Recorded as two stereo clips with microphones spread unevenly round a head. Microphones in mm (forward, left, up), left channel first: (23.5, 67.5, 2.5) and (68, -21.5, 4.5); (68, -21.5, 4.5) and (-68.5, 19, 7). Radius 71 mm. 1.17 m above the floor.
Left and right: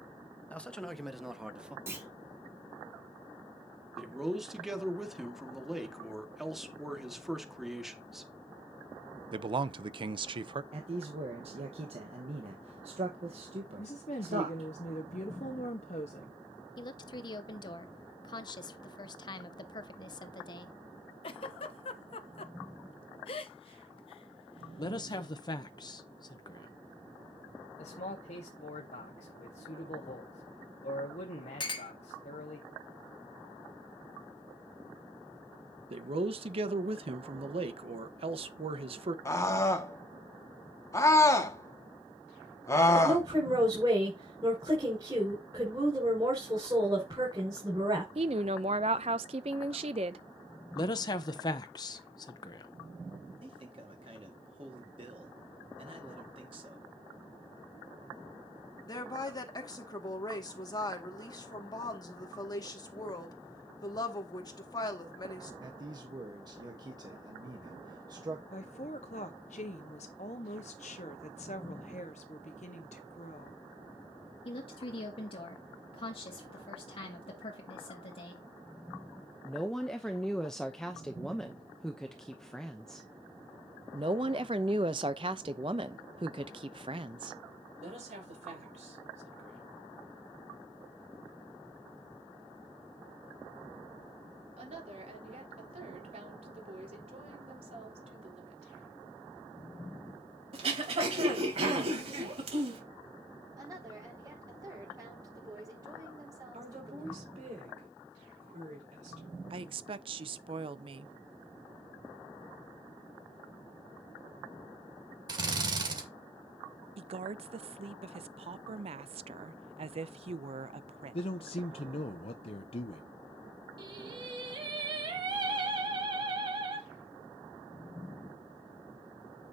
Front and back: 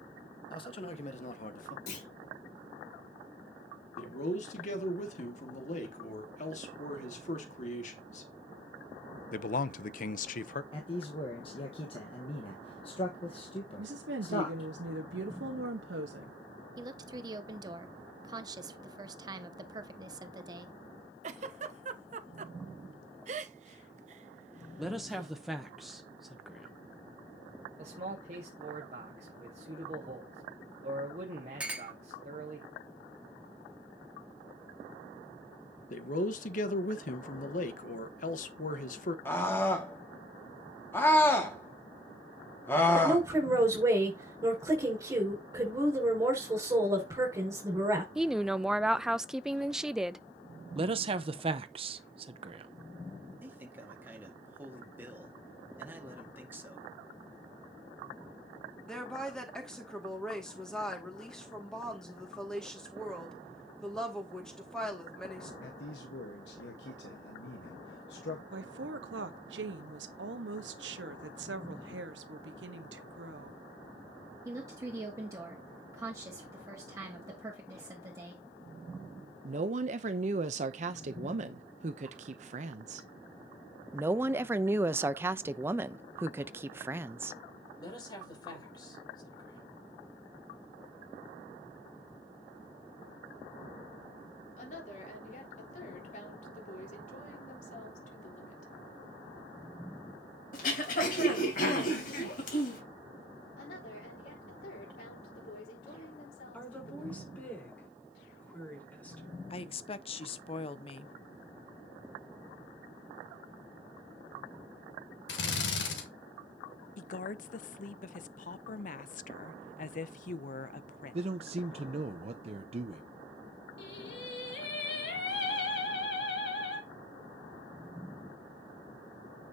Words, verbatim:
Now, such an argument is not hard to find. It rose together with him from the lake, or else were his first creations. They belong to the king's chief heart. At these words, Yakita and Mina, struck with stupor, Missus Van Degen was neither beautiful nor imposing. He looked through the open door, conscious for the first time of the perfectness of the day. Let us have the facts, said Graham. A small pasteboard box with suitable holes, or a wooden matchbox thoroughly... They rose together with him from the lake, or else were his first... Ah! Ah! Ah! No primrose way, nor clicking cue, could woo the remorseful soul of Perkins the bereft. He knew no more about housekeeping than she did. Let us have the facts, said Graham. They think I'm a kind of holy bill, and I let them think so. Thereby that execrable race was I, released from bonds of the fallacious world, the love of which defileth many... At these words, Yakita and Mina, struck... By four o'clock, Jane was almost sure that several hairs were beginning to grow. He looked through the open door, conscious for the first time of the perfectness of the day. No one ever knew a sarcastic woman who could keep friends. No one ever knew a sarcastic woman who could keep friends. Let us have the facts, said Graham. Another and yet a third found the boys enjoying themselves to the limit. Another and yet a third found the boys enjoying themselves. Are the boys big? Queried Esther. I expect she spoiled me. He guards the sleep of his pauper master as if he were a prince. They don't seem to know what they're doing.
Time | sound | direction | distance
0.5 | a man speaking | 40° left | 1.1 m
1.9 | a clunk | straight ahead | 3.5 m
4.0 | a man speaking | 25° left | 1.9 m
9.3 | a man speaking | 35° right | 0.8 m
10.7 | a man speaking | 65° right | 1.3 m
13.8 | a woman speaking | 165° left | 1.0 m
16.8 | a woman speaking | 110° left | 0.8 m
21.2 | a giggle | 135° left | 0.9 m
24.8 | a man speaking | 75° left | 0.8 m
27.8 | a man speaking | 115° left | 1.5 m
31.6 | a clink | 80° left | 1.4 m
35.9 | a man speaking | 45° right | 1.2 m
39.2 | a scream | 60° left | 1.9 m
42.9 | a woman speaking | 130° right | 5.5 m
48.1 | a woman speaking | 110° right | 0.6 m
50.8 | a man speaking | 135° left | 0.8 m
53.4 | a man speaking | 120° right | 1.8 m
58.9 | a woman speaking | 70° left | 2 m
65.6 | a man speaking | 15° right | 1.4 m
68.5 | a woman speaking | 160° left | 1.2 m
74.5 | a woman speaking | 95° left | 2 m
79.4 | a woman speaking | 160° right | 0.7 m
83.9 | a woman speaking | 120° right | 0.6 m
87.8 | a man speaking | 80° right | 5.5 m
94.6 | a woman speaking | 55° right | 4 m
100.5 | throat clearing | 50° right | 3.5 m
103.6 | a woman speaking | 10° right | 4 m
106.5 | a woman speaking | 95° right | 4.5 m
109.5 | a woman speaking | 55° right | 0.7 m
115.3 | a drill | 20° right | 2.5 m
117.0 | a woman speaking | 50° right | 0.5 m
121.1 | a man speaking | 120° left | 0.7 m
123.8 | singing | 25° right | 2.5 m